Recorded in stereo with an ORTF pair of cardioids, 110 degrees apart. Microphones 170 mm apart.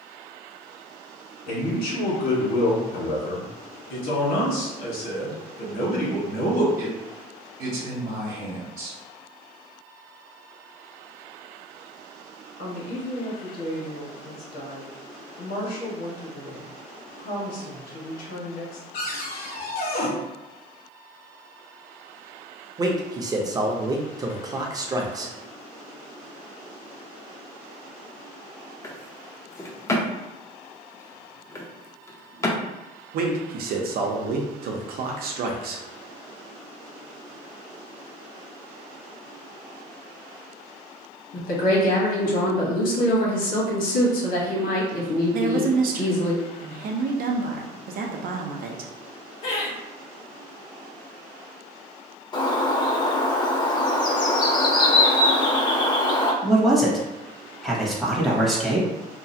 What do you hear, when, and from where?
1.5 s a man speaking: 65° left, 1.6 m
3.9 s a man speaking: 65° left, 1.4 m
6.8 s a man speaking: 60° right, 0.9 m
12.6 s a woman speaking: 70° left, 1.6 m
18.9 s a cupboard door: 65° left, 1.0 m
22.8 s a man speaking: 20° right, 0.7 m
28.8 s a drawer: 20° left, 0.5 m
33.1 s a man speaking: 60° right, 0.7 m
41.3 s a woman speaking: 65° left, 1.3 m
45.3 s a woman speaking: 60° right, 0.7 m
49.4 s laughter: 70° left, 0.9 m
52.3 s a bird: 25° left, 0.7 m
56.4 s a man speaking: straight ahead, 0.8 m